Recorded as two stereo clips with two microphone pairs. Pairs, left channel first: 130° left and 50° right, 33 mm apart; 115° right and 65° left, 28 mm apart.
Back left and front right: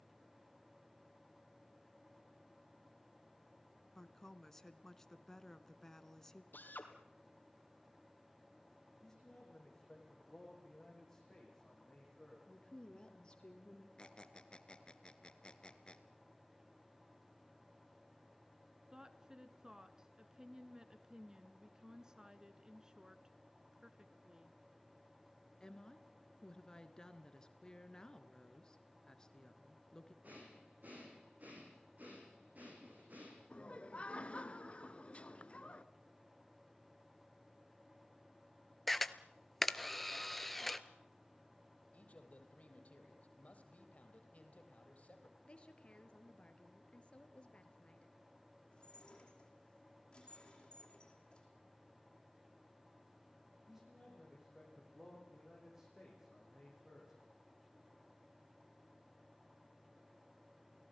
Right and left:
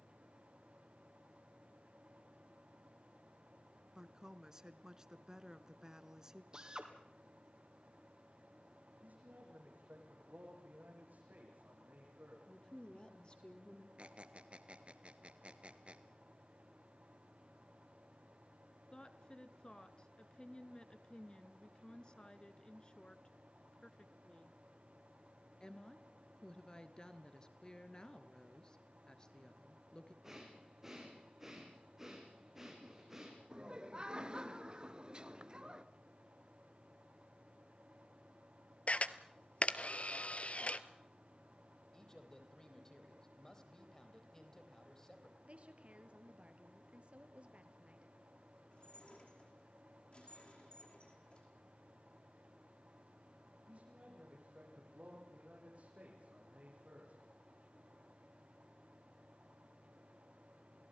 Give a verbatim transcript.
Arcomas had much the better of the battle as he... East Latham expected to blow up the United States on May third. Well, true atmosphere. Thought fitted thought, opinion met opinion, we coincided, in short, perfectly. Am I? What have I done that is clear now, Rose? Asked the other, looking... Each of the three materials must be pounded into powder separately. They shook hands on the bargain, and so it was ratified. East Latham expected to blow up the United States on May first.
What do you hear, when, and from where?
4.0 s a woman speaking: 80° left, 1.1 m
6.5 s a drill: 120° left, 2.5 m
9.0 s a man speaking: 55° left, 10 m
12.5 s a woman speaking: 165° right, 3.5 m
14.0 s a squeak: 80° left, 1.6 m
18.9 s a woman speaking: 100° right, 1.4 m
25.6 s a woman speaking: 165° right, 2 m
30.2 s breathing: 10° right, 6.5 m
33.5 s laughter: 105° left, 1.4 m
38.9 s a camera shutter: 140° right, 1.0 m
41.9 s a man speaking: 175° left, 4 m
45.5 s a woman speaking: 85° left, 2.5 m
48.7 s dishes clattering: 165° right, 5 m
53.7 s a man speaking: 30° left, 6.5 m